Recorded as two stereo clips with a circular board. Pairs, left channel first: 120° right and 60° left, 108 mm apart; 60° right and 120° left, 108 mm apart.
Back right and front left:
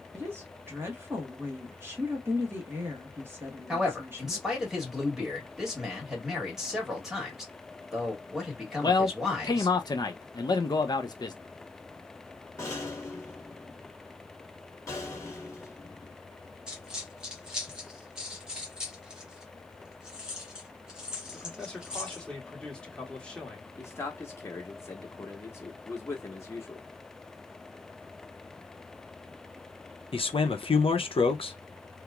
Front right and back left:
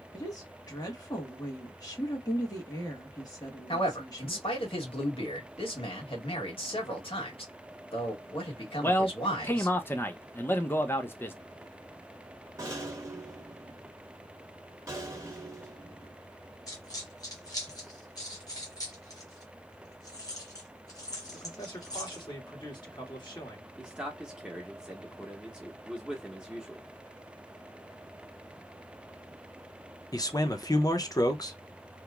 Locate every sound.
0.1 s a woman speaking: 5° right, 1.3 m
3.7 s a man speaking: 25° right, 1.4 m
8.8 s a man speaking: 115° right, 0.5 m
12.6 s a rattle: straight behind, 1.0 m
16.7 s a dropped coin: 20° right, 1.2 m
21.3 s a man speaking: 40° right, 1.1 m
23.8 s a man speaking: 165° right, 0.9 m
30.1 s a man speaking: 110° right, 0.6 m